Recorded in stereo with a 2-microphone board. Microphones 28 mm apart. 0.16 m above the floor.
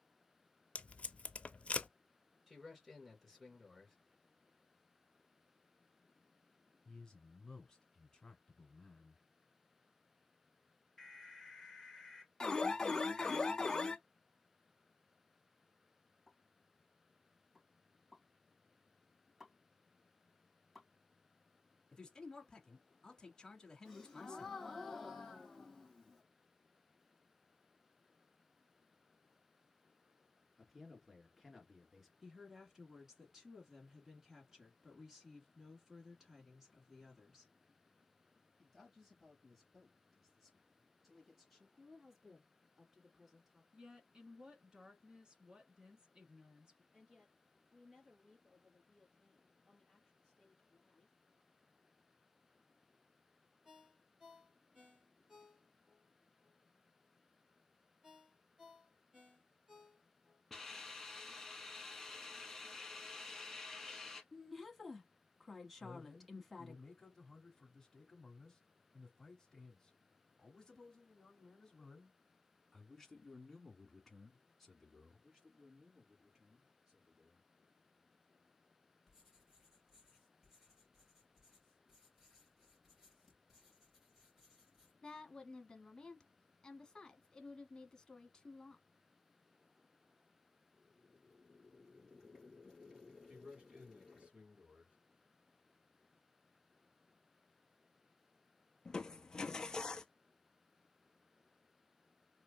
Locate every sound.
0.8 s tape being pulled: 50° left (ahead or behind), 0.5 m
2.5 s a man speaking: 15° right (ahead or behind), 3 m
6.8 s a man speaking: 20° left (ahead or behind), 1.7 m
11.0 s an alarm: 10° right (ahead or behind), 2.5 m
12.4 s an alarm: 20° left (ahead or behind), 0.9 m
16.3 s a pop: 10° right (ahead or behind), 3.5 m
21.9 s a man speaking: 20° left (ahead or behind), 1.6 m
23.9 s a gasp: 10° right (ahead or behind), 3.5 m
30.6 s a man speaking: 10° right (ahead or behind), 1.7 m
32.2 s a woman speaking: 20° right (ahead or behind), 2.5 m
38.6 s a man speaking: 10° right (ahead or behind), 3.5 m
41.8 s a woman speaking: 15° right (ahead or behind), 1.8 m
43.7 s a woman speaking: 30° right (ahead or behind), 1.3 m
46.9 s a woman speaking: 35° right (ahead or behind), 3 m
53.6 s a ringtone: 25° right (ahead or behind), 2.5 m
60.5 s a hiss: centre (ahead or behind), 2.5 m
64.3 s a woman speaking: 5° right (ahead or behind), 1.1 m
65.8 s a man speaking: 15° left (ahead or behind), 1.8 m
72.7 s a man speaking: centre (ahead or behind), 1.5 m
75.1 s a man speaking: 25° right (ahead or behind), 3 m
79.1 s writing: 15° right (ahead or behind), 3.5 m
85.0 s a woman speaking: 25° left (ahead or behind), 1.1 m
90.7 s boiling: 25° right (ahead or behind), 3 m
93.3 s a man speaking: 45° right (ahead or behind), 2 m
98.8 s crushing: 20° left (ahead or behind), 0.6 m